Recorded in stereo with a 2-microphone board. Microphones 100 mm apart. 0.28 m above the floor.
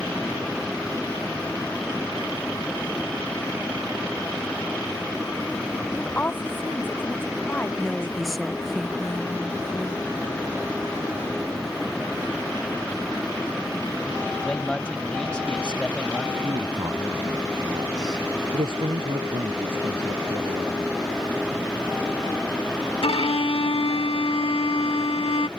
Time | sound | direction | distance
5.9 | a woman speaking | 20° left (ahead or behind) | ?
7.8 | a woman speaking | centre (ahead or behind) | ?
14.4 | a man speaking | 10° left (ahead or behind) | ?
16.4 | a man speaking | 45° right (ahead or behind) | ?
18.5 | a man speaking | 70° right (ahead or behind) | ?
23.0 | a violin | 65° left (ahead or behind) | ?